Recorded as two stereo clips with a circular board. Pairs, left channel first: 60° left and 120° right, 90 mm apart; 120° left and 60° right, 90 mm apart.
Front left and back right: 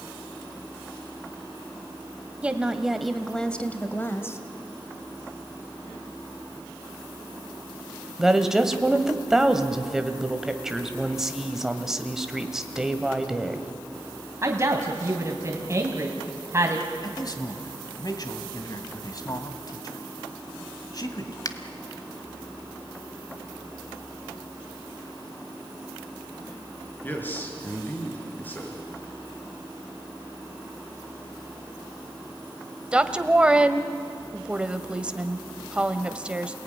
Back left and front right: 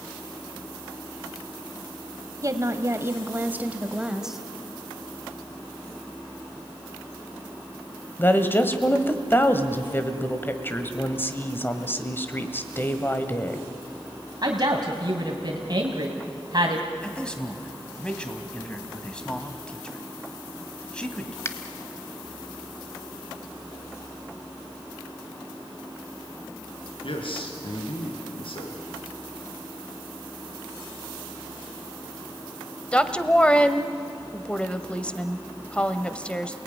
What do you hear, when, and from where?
2.4 s a woman speaking: 50° right, 1.5 m; by 4.4 s 25° left, 1.5 m
8.2 s a woman speaking: 160° left, 1.4 m
14.4 s a woman speaking: 70° right, 1.9 m
17.0 s a man speaking: 45° left, 2 m
21.4 s a finger snap: 75° left, 1.2 m
27.0 s a man speaking: 130° left, 4 m
32.9 s a woman speaking: straight behind, 1.1 m